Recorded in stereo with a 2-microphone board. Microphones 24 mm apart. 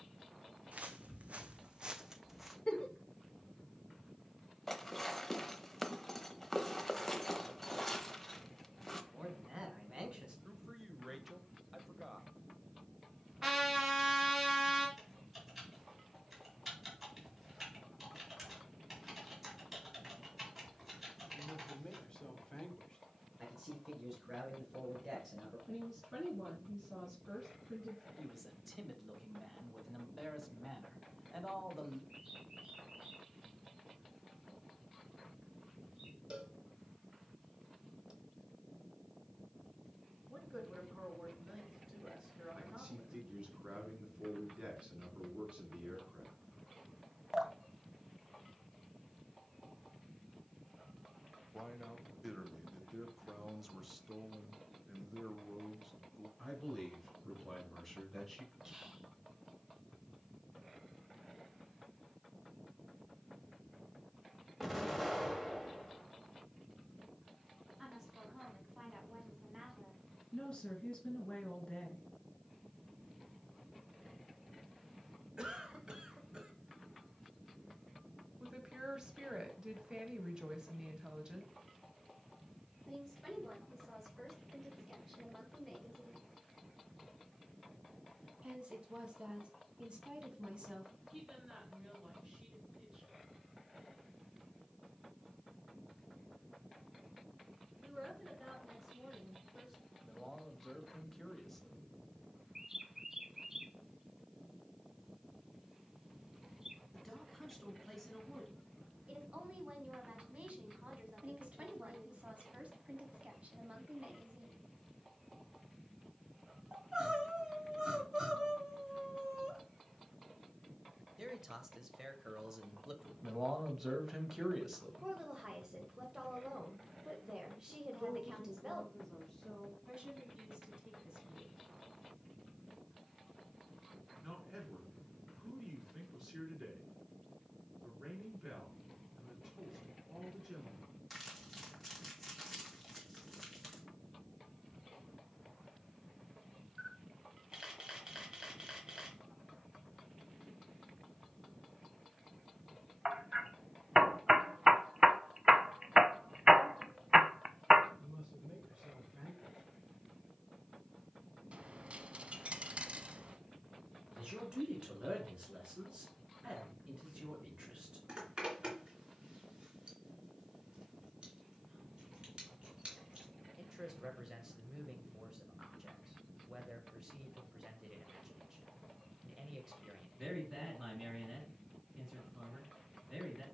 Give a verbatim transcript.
More than that, I'm anxious. Good for you, Rachel. I forgot. You have to admit yourself vanquished. I could see figures crowding the forward decks and upper. When he was twenty-one, he saw his first printed. He was a timid-looking man with an embarrassed manner, and all the. What good would a pearl worth millions do us, Your Honor? I can see figures crowding the forward decks and upper works of the aircraft. Crying out bitterly that their crowns were stolen and their robes of gold. I believe, replied Mercer, that she could. I must go home and find out what is the matter. No, sir, he's been away all day. With a purer spirit, did Fanny rejoice in the intelligence? When he was twenty-one, he saw his first printed sketch in a monthly magazine. Hence it was that, in spite of myself. He'd done that in real life. She did digital. We were up and about next morning. First, Milan observed him curiously. A dark hunched old place in a wood. It is only when your imagination conjures up. When he was twenty-one, he saw his first printed sketch in a monthly magazine. There he tossed his fair curls and looked. Milan observed him curiously. Poor little Hyacinth, left all alone. But there, she had had the Countess Belle. Are so. I should refuse to take this view. Now, Edward, who do you think was here today? The reigning belle and the toast of all the gentlemen. You must admit yourself vanquished. It is your duty to learn his lessons, and it is your interest. Interest represents the moving force of an object, whether perceived or presented in imagination. In any experience. Very bad, my marionette, answered the farmer. Very bad.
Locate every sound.
0.7 s footsteps: 75° right (ahead or behind), 1.0 m; by 2.6 s 5° right (ahead or behind), 0.8 m
2.7 s a giggle: 40° left (ahead or behind), 0.8 m
4.7 s dishes clattering: 10° left (ahead or behind), 0.9 m
9.1 s a man speaking: 40° right (ahead or behind), 2.5 m
10.4 s a man speaking: 10° right (ahead or behind), 0.9 m
13.4 s a trumpet: 15° right (ahead or behind), 2 m
15.0 s typing on a keyboard: 5° right (ahead or behind), 4.5 m
21.3 s a man speaking: 35° left (ahead or behind), 1.2 m
23.4 s a man speaking: 10° right (ahead or behind), 4 m
25.7 s a woman speaking: 5° left (ahead or behind), 3.5 m
28.2 s a man speaking: centre (ahead or behind), 1.2 m
32.1 s a bird: 30° right (ahead or behind), 4 m
36.3 s a cowbell: 40° right (ahead or behind), 1.3 m
40.3 s a man speaking: 25° right (ahead or behind), 3 m
42.5 s a man speaking: 45° right (ahead or behind), 2.5 m
47.3 s dripping: 20° right (ahead or behind), 0.7 m
51.5 s a man speaking: 5° right (ahead or behind), 1.0 m
56.4 s a man speaking: 5° left (ahead or behind), 2.5 m
58.6 s whispering: 25° right (ahead or behind), 1.1 m
64.6 s an explosion: centre (ahead or behind), 1.7 m
67.8 s a woman speaking: 10° right (ahead or behind), 2.5 m
70.3 s a woman speaking: 35° left (ahead or behind), 2.5 m
75.4 s a cough: 35° right (ahead or behind), 1.6 m
78.4 s a woman speaking: 30° right (ahead or behind), 1.7 m
82.9 s a woman speaking: 15° right (ahead or behind), 4.5 m
88.4 s a woman speaking: 45° right (ahead or behind), 2 m
91.0 s a woman speaking: 30° right (ahead or behind), 5 m
97.8 s a woman speaking: 15° right (ahead or behind), 4 m
100.0 s a man speaking: 10° left (ahead or behind), 1.2 m
102.5 s a bird: 20° right (ahead or behind), 0.7 m
106.9 s a man speaking: 5° left (ahead or behind), 3 m
109.1 s a woman speaking: 55° right (ahead or behind), 1.9 m
111.2 s a woman speaking: 60° right (ahead or behind), 1.8 m
116.7 s crying: 30° right (ahead or behind), 2 m
121.2 s a man speaking: 20° right (ahead or behind), 1.0 m
123.2 s a man speaking: 15° right (ahead or behind), 1.4 m
125.0 s a woman speaking: 20° right (ahead or behind), 1.3 m
127.9 s a woman speaking: 5° left (ahead or behind), 2.5 m
129.8 s a woman speaking: 35° right (ahead or behind), 2.5 m
134.2 s a man speaking: 15° right (ahead or behind), 3.5 m
141.1 s crumpling: 5° left (ahead or behind), 2.5 m
146.8 s a camera shutter: 25° right (ahead or behind), 1.6 m
153.1 s hammering: 20° right (ahead or behind), 0.7 m
158.0 s a man speaking: 25° right (ahead or behind), 2.5 m
161.5 s a dropped coin: 55° right (ahead or behind), 0.6 m
164.1 s a man speaking: 40° right (ahead or behind), 3 m
168.1 s a zipper: 40° right (ahead or behind), 3 m
173.6 s a man speaking: 20° right (ahead or behind), 1.4 m
180.2 s a man speaking: 20° right (ahead or behind), 3.5 m